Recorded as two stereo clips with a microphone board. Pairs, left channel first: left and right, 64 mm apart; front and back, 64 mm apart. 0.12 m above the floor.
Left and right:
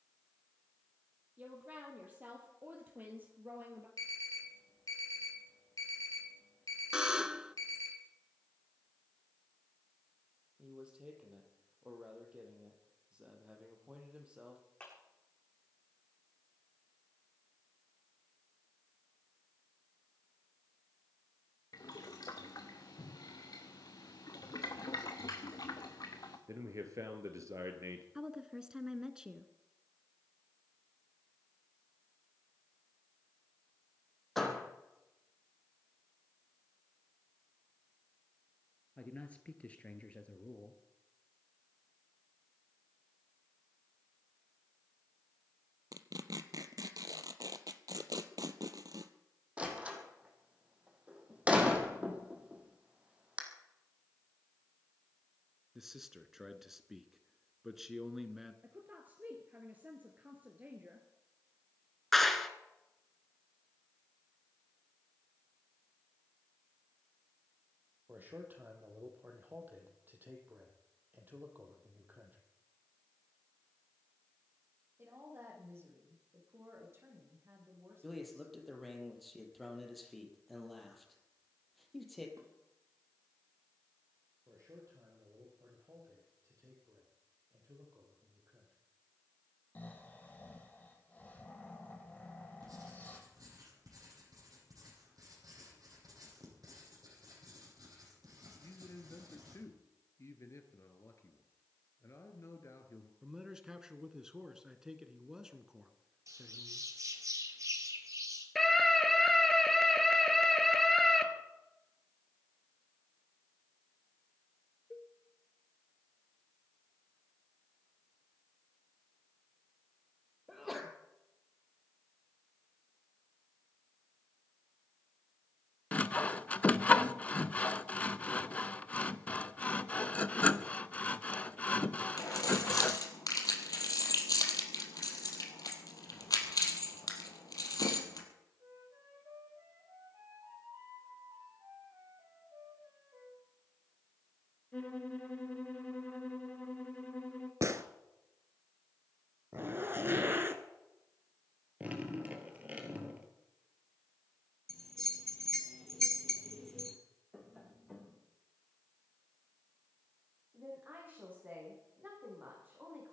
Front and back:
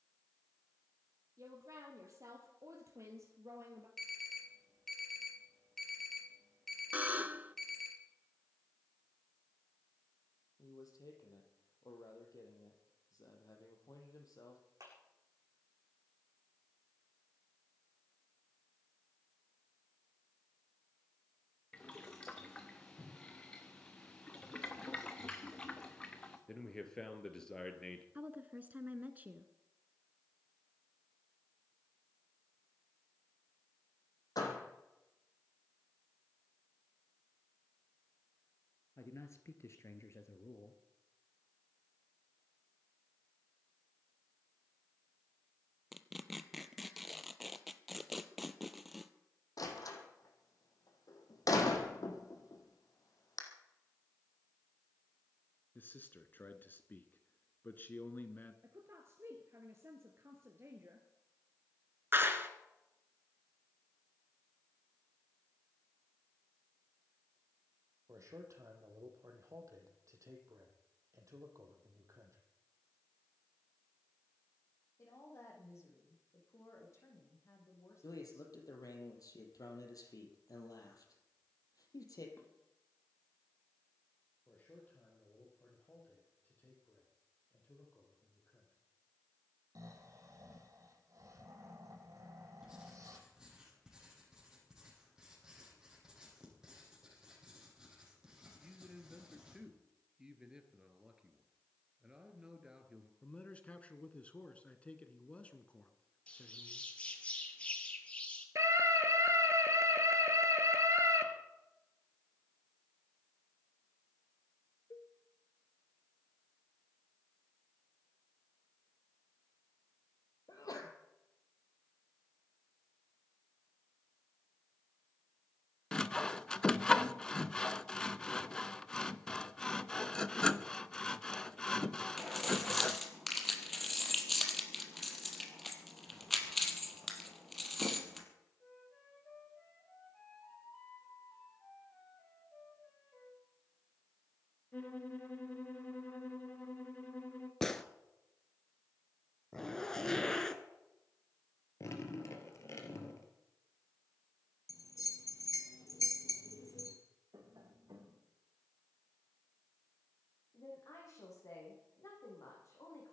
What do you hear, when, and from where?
1.4 s a woman speaking: 155° right, 3.5 m; by 3.9 s 145° right, 2.5 m
4.0 s an alarm: 85° left, 4 m
6.9 s a buzzer: 150° right, 0.6 m
10.6 s a man speaking: 15° right, 4 m
14.8 s a clap: 160° left, 7.5 m
21.7 s boiling: 75° left, 2 m
26.5 s a man speaking: 75° right, 2.5 m
28.1 s a woman speaking: 155° right, 1.2 m
34.4 s a door slam: 5° left, 4.5 m
39.0 s a man speaking: 25° left, 1.8 m
45.9 s tearing paper: 90° right, 1.0 m
49.6 s a door slam: 20° right, 3.5 m
55.8 s a man speaking: 10° right, 1.5 m
58.6 s a woman speaking: 145° right, 1.9 m
62.1 s a clap: 175° left, 1.7 m
68.1 s a man speaking: 150° right, 4 m
75.0 s a woman speaking: 40° right, 7 m
78.0 s a man speaking: straight ahead, 4 m
82.4 s dishes clattering: 60° right, 4 m
84.5 s a man speaking: 60° right, 4.5 m
89.8 s snoring: 155° left, 3 m
92.6 s writing: 100° right, 6 m
98.6 s a man speaking: 105° left, 2 m
103.2 s a man speaking: 25° right, 1.6 m
106.3 s a bird: 70° right, 2.5 m
108.5 s a scream: 175° left, 2.5 m
114.9 s a cowbell: 10° left, 1.0 m
120.5 s a sneeze: straight ahead, 3 m
125.9 s sawing: 60° left, 0.5 m
132.2 s keys jangling: 85° left, 2.5 m
138.6 s a flute: 75° right, 9.5 m
144.7 s a violin: 35° left, 1.5 m
147.6 s a gunshot: 80° right, 1.0 m
149.5 s a zipper: 75° right, 1.3 m
151.8 s dripping: 25° right, 2.5 m
154.7 s a bell: 10° left, 2 m
157.3 s tapping: 175° right, 4 m
160.5 s a woman speaking: 30° right, 7.5 m